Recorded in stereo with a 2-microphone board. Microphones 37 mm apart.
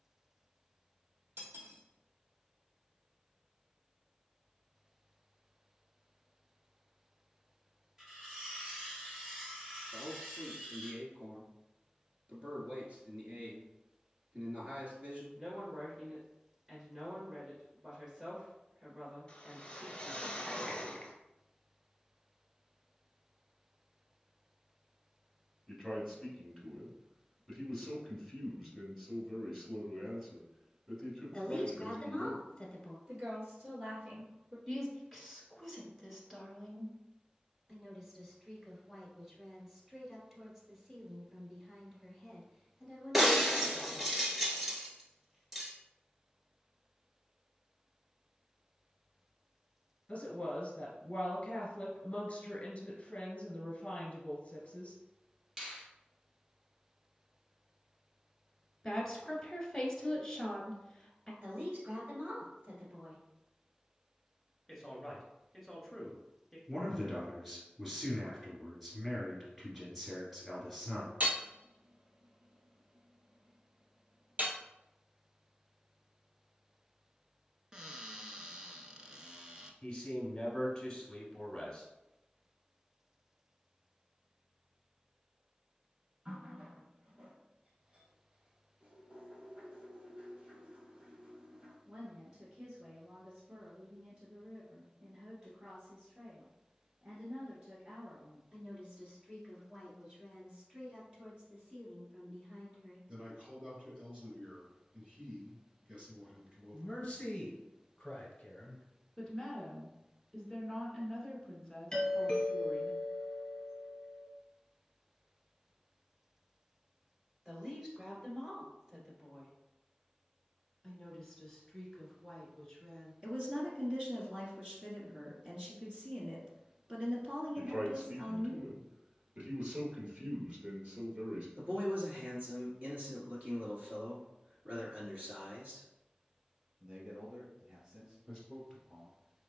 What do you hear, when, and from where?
1.4 s cutlery clinking: 70° right (ahead or behind), 2.0 m
8.0 s cutlery clinking: 10° right (ahead or behind), 1.4 m
9.9 s a man speaking: 40° right (ahead or behind), 1.4 m
15.4 s a woman speaking: 25° right (ahead or behind), 1.4 m
19.3 s a whoosh: 25° left (ahead or behind), 0.9 m
25.7 s a man speaking: 10° right (ahead or behind), 1.5 m
31.3 s a woman speaking: 25° left (ahead or behind), 1.1 m
33.1 s a woman speaking: 45° right (ahead or behind), 1.8 m
34.7 s a woman speaking: 10° right (ahead or behind), 1.1 m
37.7 s a woman speaking: 15° right (ahead or behind), 1.4 m
43.1 s breaking glass: 5° right (ahead or behind), 0.9 m
50.1 s a woman speaking: 35° left (ahead or behind), 1.3 m
55.6 s a finger snap: 10° right (ahead or behind), 1.6 m
58.8 s a woman speaking: centre (ahead or behind), 1.1 m
61.4 s a woman speaking: 45° right (ahead or behind), 2.0 m
64.7 s a man speaking: 5° left (ahead or behind), 1.1 m
66.7 s a man speaking: 5° right (ahead or behind), 1.7 m
71.2 s hammering: 50° right (ahead or behind), 0.8 m
77.7 s a cupboard door: 20° right (ahead or behind), 0.5 m
79.8 s a man speaking: 10° left (ahead or behind), 1.3 m
86.2 s a running tap: 30° right (ahead or behind), 1.9 m
91.9 s a woman speaking: 30° right (ahead or behind), 1.4 m
98.5 s a woman speaking: 30° right (ahead or behind), 1.9 m
103.1 s a man speaking: 25° right (ahead or behind), 1.9 m
106.7 s a man speaking: 25° left (ahead or behind), 1.3 m
109.2 s a woman speaking: 10° right (ahead or behind), 1.3 m
111.9 s a doorbell: 20° left (ahead or behind), 1.8 m
117.5 s a woman speaking: 20° right (ahead or behind), 1.6 m
120.8 s a woman speaking: 10° left (ahead or behind), 1.3 m
123.2 s a woman speaking: 30° right (ahead or behind), 1.4 m
127.5 s a man speaking: 35° right (ahead or behind), 1.7 m
131.6 s a man speaking: 40° right (ahead or behind), 1.6 m
136.8 s a man speaking: 25° right (ahead or behind), 1.8 m
138.3 s a man speaking: 20° right (ahead or behind), 1.8 m